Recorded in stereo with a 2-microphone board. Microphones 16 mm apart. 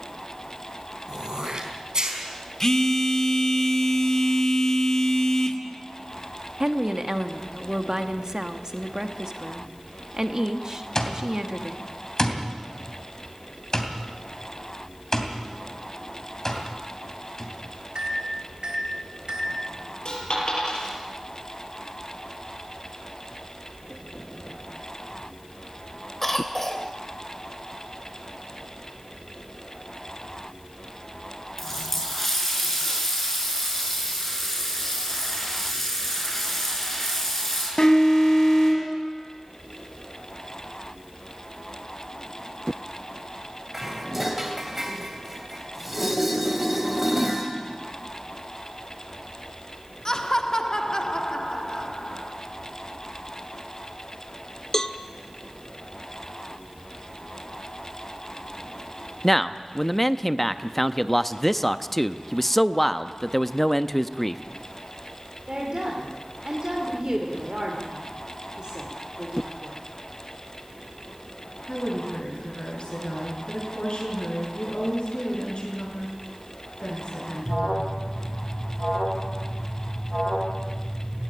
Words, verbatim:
Henry and Eleanor were by themselves in the breakfast room, and each, as she entered it, Now, when the man came back and found he had lost this ox too, he was so wild that there was no end to his grief. They're done, and done beautifully, aren't they? He said, with I wouldn't hurt it for her, said I, but of course you heard. You always do, don't you, Robert? Then said Andrew.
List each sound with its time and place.
1.1 s throat clearing: 50° right (ahead or behind), 4 m
2.6 s a phone buzzing: 30° left (ahead or behind), 1.4 m
6.6 s a woman speaking: 40° right (ahead or behind), 1.3 m
10.9 s an alarm clock: 30° left (ahead or behind), 3 m
17.9 s a microwave: 60° right (ahead or behind), 3.5 m
20.1 s a dropped coin: 60° left (ahead or behind), 7.5 m
26.2 s a cough: 15° left (ahead or behind), 2.5 m
31.6 s a running tap: 15° left (ahead or behind), 6.5 m
37.8 s an alarm: 40° left (ahead or behind), 6 m
43.7 s dishes clattering: 10° right (ahead or behind), 2.5 m
50.0 s laughter: 40° left (ahead or behind), 1.6 m
54.7 s a cowbell: 30° left (ahead or behind), 0.8 m
59.2 s a man speaking: 10° left (ahead or behind), 0.6 m
65.5 s a woman speaking: 65° right (ahead or behind), 2.5 m
71.7 s a woman speaking: 75° left (ahead or behind), 7.5 m
77.5 s an alarm: 5° right (ahead or behind), 3.5 m